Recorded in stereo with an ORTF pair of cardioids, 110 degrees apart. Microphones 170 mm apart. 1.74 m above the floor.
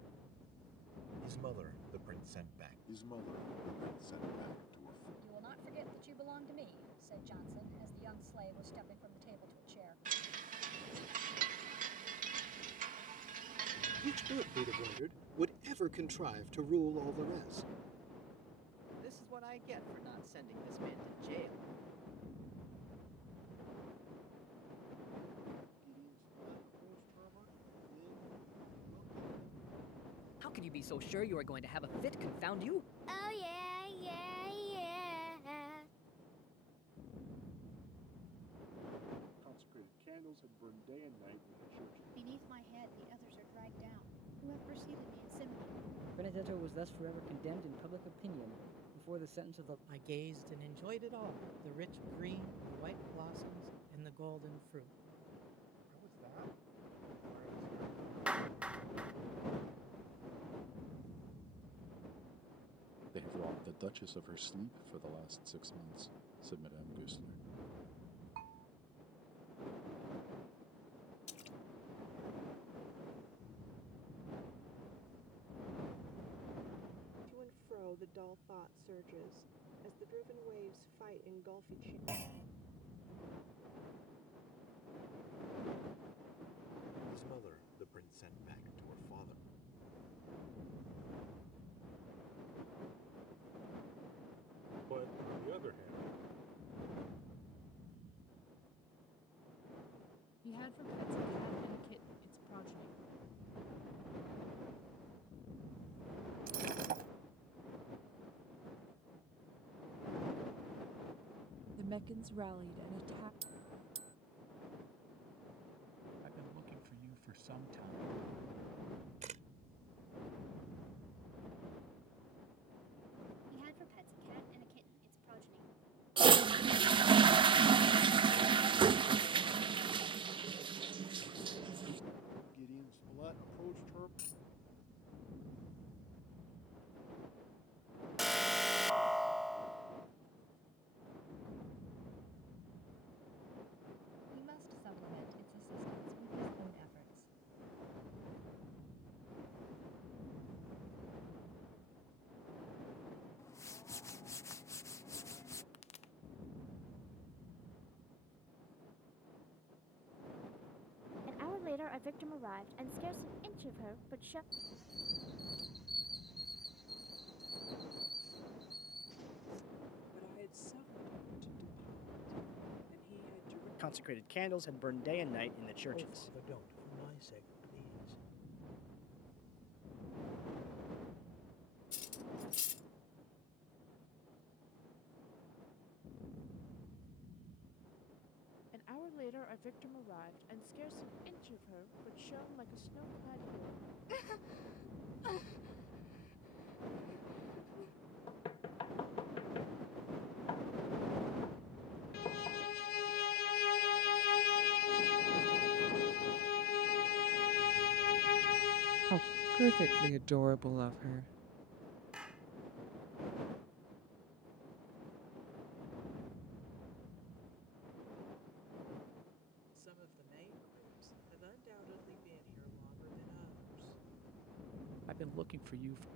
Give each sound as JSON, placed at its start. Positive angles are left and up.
{"t": 1.2, "sound": "a man speaking", "azimuth_deg": -70}
{"t": 2.9, "sound": "a man speaking", "azimuth_deg": 30}
{"t": 5.2, "sound": "a woman speaking", "azimuth_deg": -65}
{"t": 10.1, "sound": "a chime", "azimuth_deg": -50}
{"t": 14.0, "sound": "a man speaking", "azimuth_deg": -45}
{"t": 19.0, "sound": "a man speaking", "azimuth_deg": -70}
{"t": 25.8, "sound": "a man speaking", "azimuth_deg": -50}
{"t": 30.4, "sound": "a man speaking", "azimuth_deg": 65}
{"t": 33.1, "sound": "singing", "azimuth_deg": 0}
{"t": 39.4, "sound": "a man speaking", "azimuth_deg": -35}
{"t": 42.1, "sound": "a woman speaking", "azimuth_deg": -55}
{"t": 46.2, "sound": "a man speaking", "azimuth_deg": -35}
{"t": 49.9, "sound": "a man speaking", "azimuth_deg": -60}
{"t": 55.9, "sound": "a man speaking", "azimuth_deg": -70}
{"t": 58.3, "sound": "a clap", "azimuth_deg": -5}
{"t": 63.1, "sound": "a man speaking", "azimuth_deg": -30}
{"t": 68.4, "sound": "a bell", "azimuth_deg": -65}
{"t": 71.3, "sound": "a splash", "azimuth_deg": 45}
{"t": 77.3, "sound": "a woman speaking", "azimuth_deg": -65}
{"t": 82.1, "sound": "a clunk", "azimuth_deg": -15}
{"t": 87.1, "sound": "a man speaking", "azimuth_deg": 65}
{"t": 94.9, "sound": "a man speaking", "azimuth_deg": -55}
{"t": 100.4, "sound": "a woman speaking", "azimuth_deg": 30}
{"t": 106.5, "sound": "breaking glass", "azimuth_deg": -60}
{"t": 111.8, "sound": "a woman speaking", "azimuth_deg": -30}
{"t": 113.4, "sound": "a bell", "azimuth_deg": -35}
{"t": 116.2, "sound": "a man speaking", "azimuth_deg": -60}
{"t": 119.2, "sound": "a camera shutter", "azimuth_deg": -45}
{"t": 123.5, "sound": "a woman speaking", "azimuth_deg": -55}
{"t": 126.2, "sound": "a toilet flushing", "azimuth_deg": -30}
{"t": 132.5, "sound": "a man speaking", "azimuth_deg": 45}
{"t": 134.2, "sound": "a dropped coin", "azimuth_deg": 60}
{"t": 138.2, "sound": "an alarm", "azimuth_deg": 0}
{"t": 144.3, "sound": "a woman speaking", "azimuth_deg": -65}
{"t": 153.4, "sound": "a whoosh", "azimuth_deg": 15}
{"t": 155.7, "sound": "a pop", "azimuth_deg": 40}
{"t": 161.3, "sound": "a woman speaking", "azimuth_deg": -10}
{"t": 164.5, "sound": "a squeak", "azimuth_deg": 0}
{"t": 170.1, "sound": "a woman speaking", "azimuth_deg": 60}
{"t": 173.8, "sound": "a man speaking", "azimuth_deg": 55}
{"t": 175.9, "sound": "a man speaking", "azimuth_deg": 65}
{"t": 181.9, "sound": "cutlery clinking", "azimuth_deg": 55}
{"t": 188.7, "sound": "a woman speaking", "azimuth_deg": 55}
{"t": 194.1, "sound": "a gasp", "azimuth_deg": 50}
{"t": 198.3, "sound": "knocking", "azimuth_deg": 35}
{"t": 202.1, "sound": "a violin", "azimuth_deg": 65}
{"t": 209.1, "sound": "a woman speaking", "azimuth_deg": -60}
{"t": 212.1, "sound": "a clap", "azimuth_deg": -5}
{"t": 219.8, "sound": "a woman speaking", "azimuth_deg": -60}
{"t": 225.1, "sound": "a man speaking", "azimuth_deg": -65}